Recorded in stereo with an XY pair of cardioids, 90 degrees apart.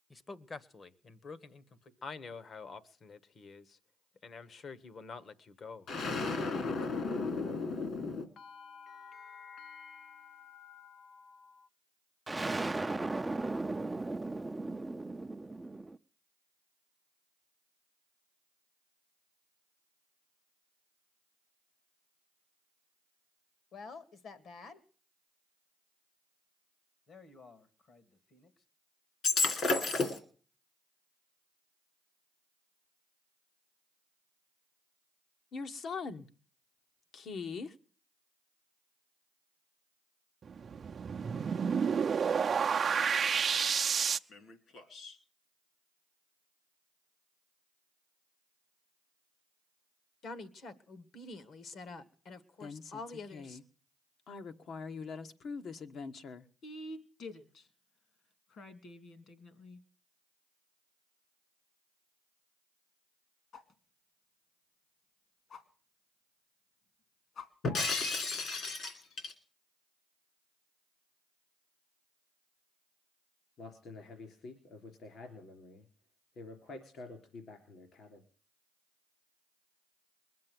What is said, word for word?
He spoke gustily, in broken, incomplete. I know how obstinate he is, and I'm sure he will not let you go. Well, is that bad? There you are, cried the phoenix. Your son, Keith. Memory Plus. Johnny Chuck obediently set up, and of course all the others... I require you let us prove this adventure. He didn't, cried Davy indignantly. Lost in a heavy sleep of which they had no memory, they were quite startled to be back in their cabin.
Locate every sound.
0.1 s a man speaking: 20° left, 0.9 m; by 1.9 s 60° left, 1.6 m
2.0 s a man speaking: 55° left, 1.2 m
5.9 s an explosion: 65° left, 2.5 m
8.4 s a bell: 65° left, 0.8 m
12.3 s an explosion: 15° right, 0.5 m
23.7 s a woman speaking: 65° left, 1.9 m
27.1 s a man speaking: 65° left, 2 m
29.2 s breaking glass: 65° left, 3 m
35.5 s a woman speaking: 65° left, 1.2 m
40.4 s a whoosh: 45° right, 0.6 m
44.3 s a man speaking: 65° left, 3 m
50.2 s a woman speaking: 65° left, 1.6 m
52.6 s a woman speaking: 65° left, 1.2 m
56.6 s a woman speaking: 70° left, 3 m
63.5 s a whoosh: 60° left, 2.5 m
67.6 s breaking glass: 65° left, 3 m
73.6 s a man speaking: 70° left, 3.5 m